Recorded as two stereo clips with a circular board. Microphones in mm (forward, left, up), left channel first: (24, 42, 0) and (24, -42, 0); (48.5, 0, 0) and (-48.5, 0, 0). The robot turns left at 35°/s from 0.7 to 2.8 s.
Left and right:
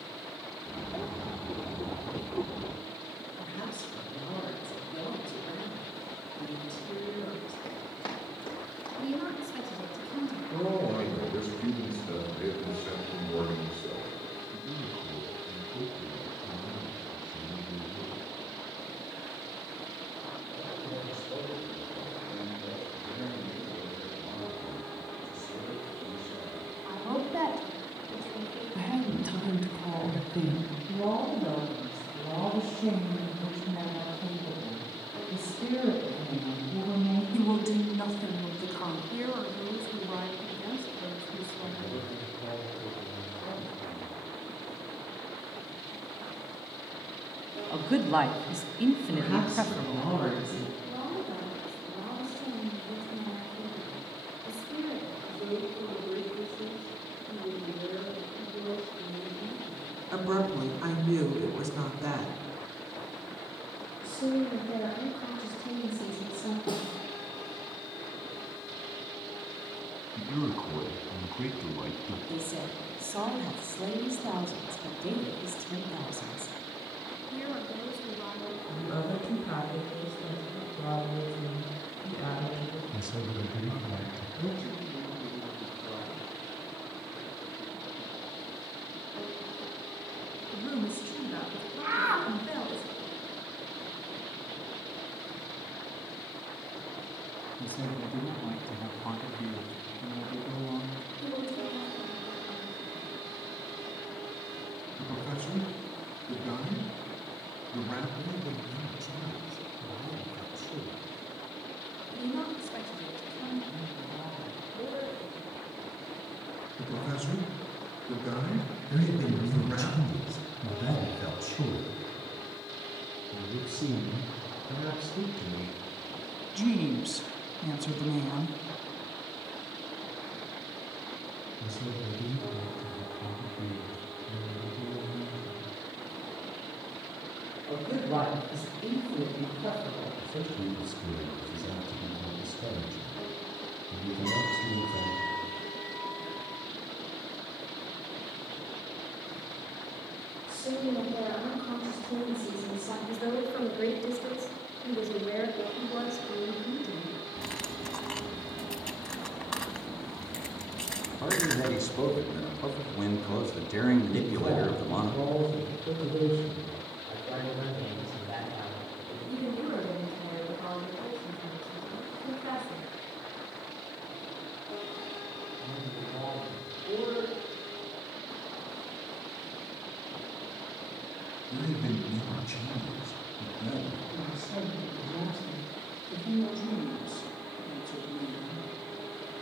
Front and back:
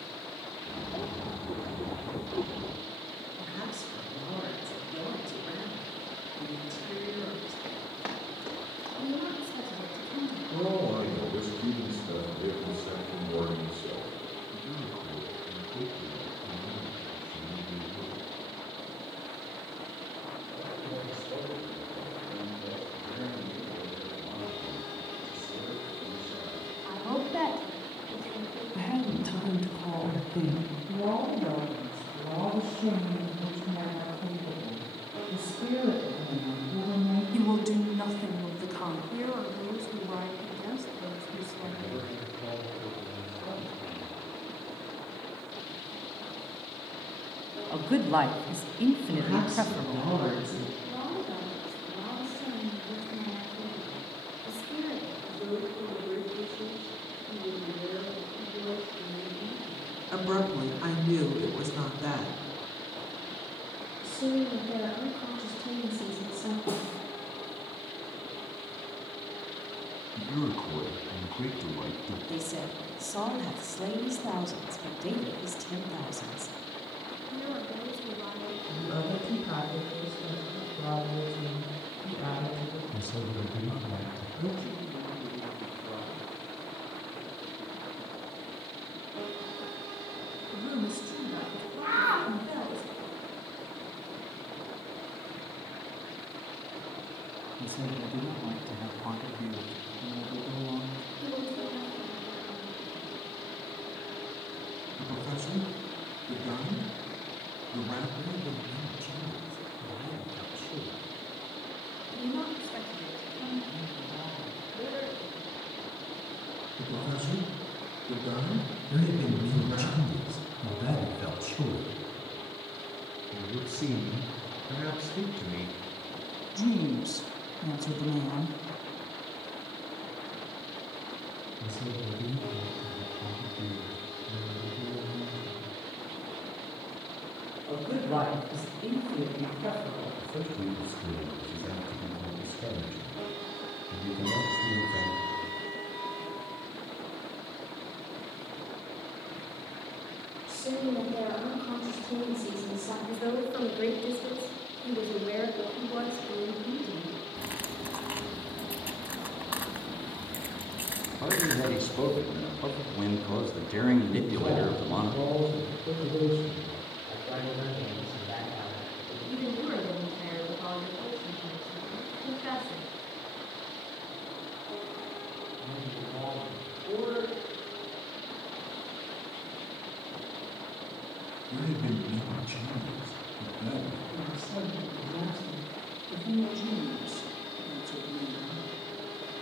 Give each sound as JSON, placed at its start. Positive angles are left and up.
{"t": 3.4, "sound": "a woman speaking", "azimuth_deg": 95, "distance_m": 3.0}
{"t": 7.7, "sound": "running footsteps", "azimuth_deg": 110, "distance_m": 3.5}
{"t": 9.0, "sound": "a woman speaking", "azimuth_deg": -175, "distance_m": 2.0}
{"t": 10.5, "sound": "a man speaking", "azimuth_deg": 165, "distance_m": 3.5}
{"t": 14.5, "sound": "a man speaking", "azimuth_deg": -90, "distance_m": 2.0}
{"t": 20.5, "sound": "a man speaking", "azimuth_deg": -150, "distance_m": 7.0}
{"t": 26.9, "sound": "a woman speaking", "azimuth_deg": -110, "distance_m": 1.4}
{"t": 28.8, "sound": "a woman speaking", "azimuth_deg": -55, "distance_m": 1.0}
{"t": 30.9, "sound": "a woman speaking", "azimuth_deg": 175, "distance_m": 3.5}
{"t": 37.3, "sound": "a woman speaking", "azimuth_deg": 85, "distance_m": 1.4}
{"t": 39.1, "sound": "a woman speaking", "azimuth_deg": -145, "distance_m": 1.2}
{"t": 41.6, "sound": "a man speaking", "azimuth_deg": 95, "distance_m": 3.0}
{"t": 47.7, "sound": "a man speaking", "azimuth_deg": -160, "distance_m": 1.0}
{"t": 49.1, "sound": "a woman speaking", "azimuth_deg": 160, "distance_m": 1.7}
{"t": 50.8, "sound": "a woman speaking", "azimuth_deg": -125, "distance_m": 3.0}
{"t": 55.2, "sound": "a woman speaking", "azimuth_deg": -120, "distance_m": 2.5}
{"t": 60.1, "sound": "a woman speaking", "azimuth_deg": -130, "distance_m": 1.8}
{"t": 64.0, "sound": "a woman speaking", "azimuth_deg": 95, "distance_m": 3.5}
{"t": 66.7, "sound": "a snare drum", "azimuth_deg": 70, "distance_m": 1.7}
{"t": 70.2, "sound": "a man speaking", "azimuth_deg": -25, "distance_m": 1.3}
{"t": 72.3, "sound": "a woman speaking", "azimuth_deg": -90, "distance_m": 1.0}
{"t": 77.3, "sound": "a woman speaking", "azimuth_deg": 170, "distance_m": 1.9}
{"t": 78.7, "sound": "a woman speaking", "azimuth_deg": 60, "distance_m": 2.0}
{"t": 82.9, "sound": "a man speaking", "azimuth_deg": -25, "distance_m": 1.2}
{"t": 84.4, "sound": "a man speaking", "azimuth_deg": 165, "distance_m": 3.0}
{"t": 90.5, "sound": "a woman speaking", "azimuth_deg": 150, "distance_m": 2.0}
{"t": 91.8, "sound": "a shout", "azimuth_deg": -140, "distance_m": 2.0}
{"t": 97.6, "sound": "a man speaking", "azimuth_deg": 130, "distance_m": 1.0}
{"t": 101.2, "sound": "a woman speaking", "azimuth_deg": 75, "distance_m": 3.5}
{"t": 105.0, "sound": "a man speaking", "azimuth_deg": 150, "distance_m": 1.7}
{"t": 108.2, "sound": "a man speaking", "azimuth_deg": -115, "distance_m": 1.7}
{"t": 112.1, "sound": "a woman speaking", "azimuth_deg": 65, "distance_m": 1.5}
{"t": 113.7, "sound": "a man speaking", "azimuth_deg": -110, "distance_m": 3.5}
{"t": 116.8, "sound": "a man speaking", "azimuth_deg": -175, "distance_m": 3.0}
{"t": 118.9, "sound": "a man speaking", "azimuth_deg": 60, "distance_m": 2.0}
{"t": 123.3, "sound": "a man speaking", "azimuth_deg": -105, "distance_m": 4.0}
{"t": 126.5, "sound": "a woman speaking", "azimuth_deg": 0, "distance_m": 1.2}
{"t": 131.6, "sound": "a man speaking", "azimuth_deg": 60, "distance_m": 3.0}
{"t": 137.7, "sound": "a man speaking", "azimuth_deg": -135, "distance_m": 5.5}
{"t": 140.2, "sound": "a man speaking", "azimuth_deg": -110, "distance_m": 2.5}
{"t": 144.2, "sound": "a trumpet", "azimuth_deg": 140, "distance_m": 3.0}
{"t": 150.4, "sound": "a woman speaking", "azimuth_deg": -125, "distance_m": 6.5}
{"t": 153.1, "sound": "a woman speaking", "azimuth_deg": 65, "distance_m": 1.9}
{"t": 157.4, "sound": "cutlery clinking", "azimuth_deg": 155, "distance_m": 0.6}
{"t": 161.2, "sound": "a man speaking", "azimuth_deg": 65, "distance_m": 1.2}
{"t": 164.1, "sound": "a man speaking", "azimuth_deg": -130, "distance_m": 6.0}
{"t": 167.1, "sound": "a man speaking", "azimuth_deg": -160, "distance_m": 6.0}
{"t": 169.3, "sound": "a woman speaking", "azimuth_deg": -100, "distance_m": 2.5}
{"t": 175.6, "sound": "a man speaking", "azimuth_deg": -135, "distance_m": 4.5}
{"t": 181.5, "sound": "a man speaking", "azimuth_deg": 125, "distance_m": 2.0}
{"t": 184.1, "sound": "a woman speaking", "azimuth_deg": -150, "distance_m": 6.5}
{"t": 186.5, "sound": "a woman speaking", "azimuth_deg": 95, "distance_m": 2.5}